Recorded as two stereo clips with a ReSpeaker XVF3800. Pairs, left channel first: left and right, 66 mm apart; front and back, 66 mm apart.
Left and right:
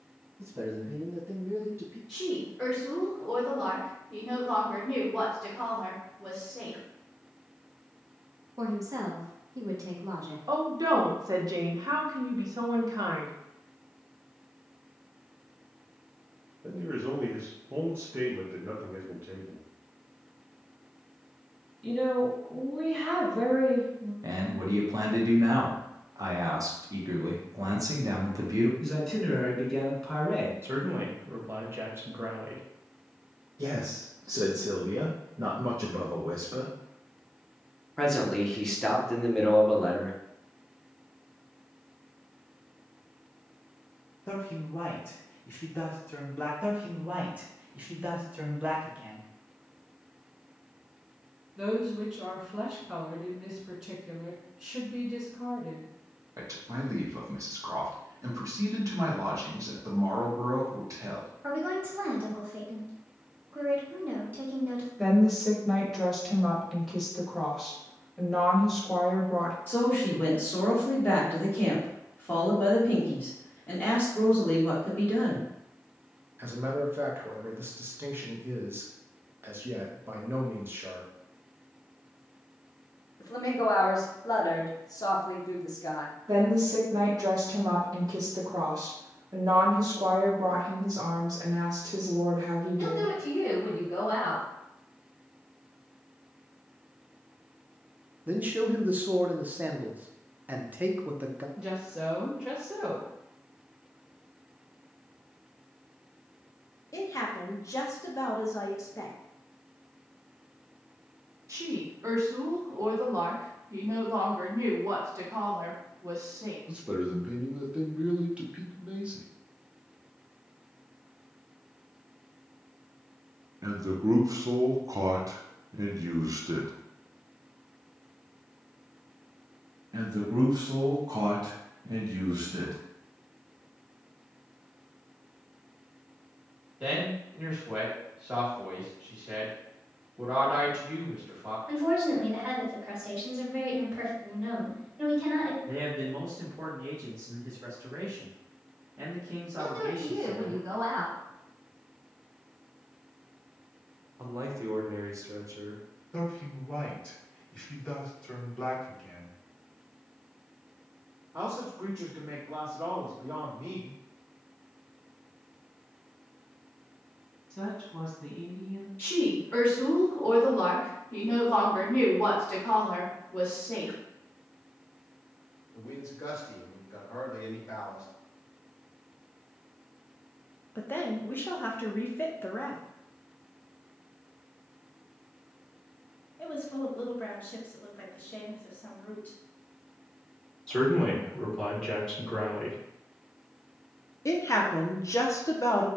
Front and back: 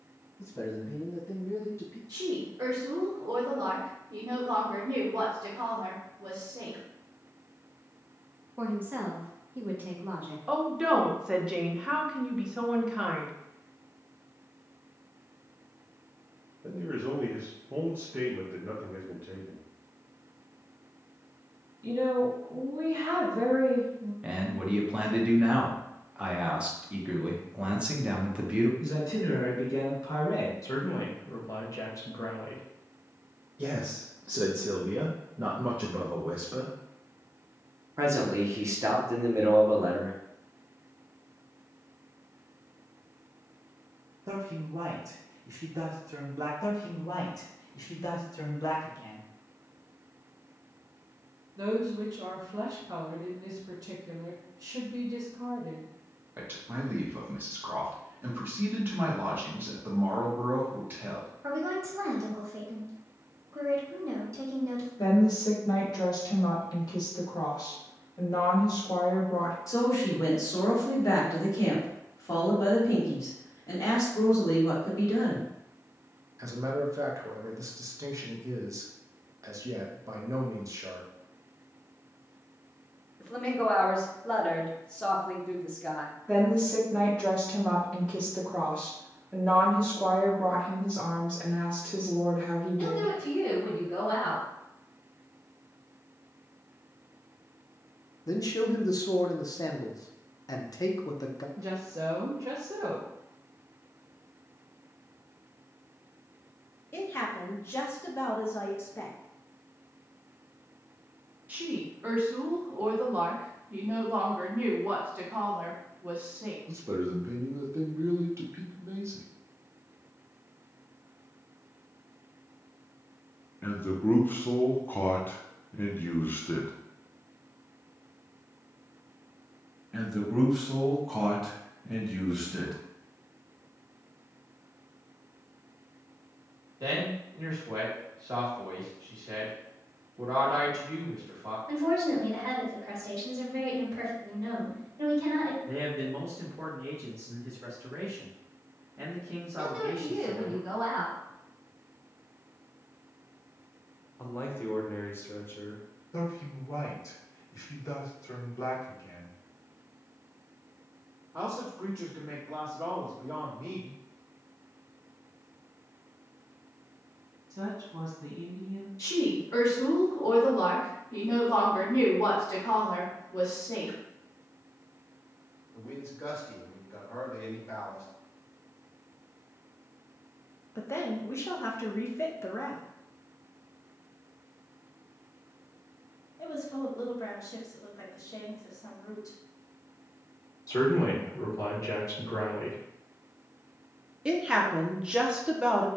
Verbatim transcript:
It's better than painting the thing merely to pe- She, Ursule, or the lark, he no longer knew what to call her, was safe. For himself, he would take logic. "Oh, don't," said Jane. "How can you be so unkind?" Then there is only his own statement that nothing has been taken. You know, we have very... And what do you plan to do now? I asked eagerly, glancing down at the beautiful... His itinerary began at Piree. Certainly, replied Jackson dryly. Yes, said Sylvia, not much above a whisper. Presently, he stopped in the middle of a letter. Turn him white. If he does turn black, turn him white. If he does turn black again. Those which are flesh-colored in this particular should be discarded. I took my leave of Missus Croft and proceeded to my lodgings at the Marlborough Hotel. Are we going to land, Uncle Phaeton? Queried Bruno, taking note of... Then the sick knight dressed him up and kissed the cross. Anon his squire brought... So she went sorrowfully back to the camp, followed by the Pinkies, and asked Rosalie what could be done. As a matter of fact, however, this distinction is, as yet, by no means sharp. The flamingo hours fluttered softly through the sky. Then the sick knight dressed him up and kissed the cross. Anon his squire brought him his arms and asked his lord how he did. He'll do it to you when you go out. Then show him the sword and the sandals, and take what the gu- Just so, just so. It happened just about as I expect. She, Ursule, or the lark, he no longer knew what to call her, was safe. It's better than painting the thing merely to pique Maisie. And the group soul caught and used it. And the group soul caught and used it. Then, in her sweet, soft voice, she said, "What ought I to do, Mister Fox?" Unfortunately, the habits of crustaceans are very imperfectly known, and we cannot... They have been most important agents in his restoration, and the king's obligations to, to you them when you go out. Unlike the ordinary searcher, turn him white. If he does turn black again. How such creatures can make glass at all is beyond me. Such was the Indian. She, Ursule, or the lark, he no longer knew what to call her, was safe. The wind's gusty and we've got hardly any ballast. But then we shall have to refit the raft. It was full of little brown chips that looked like the shavings of some root. Certainly, replied Jackson dryly. It happened just about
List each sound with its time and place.
0.4 s a man speaking: 40° right, 1.1 m
2.1 s a woman speaking: straight behind, 0.9 m
8.6 s a woman speaking: 120° right, 0.7 m
10.5 s a woman speaking: 105° right, 0.7 m
16.6 s a man speaking: 135° right, 0.6 m
21.8 s a woman speaking: 175° right, 1.5 m
24.2 s a man speaking: 110° right, 0.8 m
28.8 s a man speaking: 10° left, 1.8 m
30.6 s a man speaking: 35° right, 0.9 m
33.6 s a man speaking: 115° right, 0.7 m
38.0 s a man speaking: 175° left, 0.8 m
44.3 s a man speaking: 160° left, 0.6 m
46.6 s a man speaking: 20° right, 0.9 m
51.6 s a woman speaking: 170° right, 1.8 m
56.4 s a man speaking: 120° right, 1.0 m
61.4 s a woman speaking: 145° right, 1.4 m
65.0 s a woman speaking: straight ahead, 1.2 m
69.7 s a woman speaking: 30° left, 1.5 m
76.4 s a man speaking: 145° right, 0.8 m
83.2 s a woman speaking: 70° left, 0.9 m
86.3 s a woman speaking: 100° right, 0.8 m
92.8 s a woman speaking: 65° left, 1.5 m
98.3 s a man speaking: 25° right, 0.6 m
101.6 s a woman speaking: 165° right, 0.6 m
106.9 s a woman speaking: 50° left, 0.9 m
111.5 s a woman speaking: 120° right, 1.1 m
116.7 s a man speaking: 155° right, 0.8 m
123.6 s a man speaking: 60° right, 0.6 m
129.9 s a man speaking: 95° right, 1.2 m
136.8 s a man speaking: 160° right, 1.8 m
141.7 s a woman speaking: 160° right, 1.7 m
145.7 s a man speaking: 135° right, 1.1 m
149.6 s a woman speaking: 115° right, 2.0 m
154.2 s a man speaking: 55° right, 0.8 m
156.1 s a man speaking: 15° left, 1.4 m
161.3 s a man speaking: 135° right, 1.4 m
167.5 s a woman speaking: straight behind, 1.3 m
169.0 s a woman speaking: 30° left, 1.9 m
175.7 s a man speaking: 50° left, 1.7 m
180.8 s a woman speaking: 35° left, 0.5 m
186.4 s a woman speaking: 25° left, 1.3 m
190.7 s a man speaking: 15° left, 1.3 m
194.2 s a woman speaking: 105° left, 0.6 m